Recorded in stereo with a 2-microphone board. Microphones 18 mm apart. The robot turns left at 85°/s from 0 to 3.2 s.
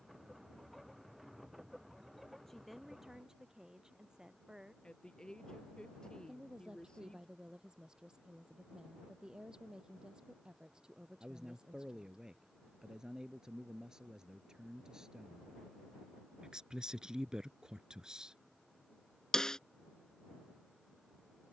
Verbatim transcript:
She then returned to the cage and said, "Bert." At the age of fifteen, Henry was left free by the will of his mistress, Elizabeth Mann, but the heirs were making desperate efforts to overturn this instrument. I was now thoroughly awake, but as unable to move a muscle as though turned to stone. Explicit liber quartus.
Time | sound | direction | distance
2.5 | a woman speaking | 20° left | ?
4.8 | a woman speaking | 60° left (ahead or behind) | ?
6.3 | a woman speaking | 55° right (ahead or behind) | ?
11.2 | a man speaking | 45° right (ahead or behind) | ?
16.4 | a woman speaking | 50° right (ahead or behind) | ?
19.3 | a snare drum | 45° left (ahead or behind) | ?